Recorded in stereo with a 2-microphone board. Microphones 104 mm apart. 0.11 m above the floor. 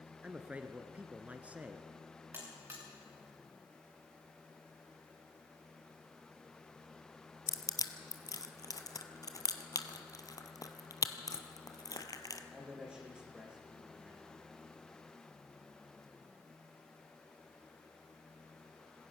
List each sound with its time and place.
0.2 s a man speaking: 15° right (ahead or behind), 1.2 m
2.3 s a buzzer: 25° right (ahead or behind), 6 m
7.5 s crushing: 35° left (ahead or behind), 1.2 m
12.5 s a man speaking: 10° right (ahead or behind), 6.5 m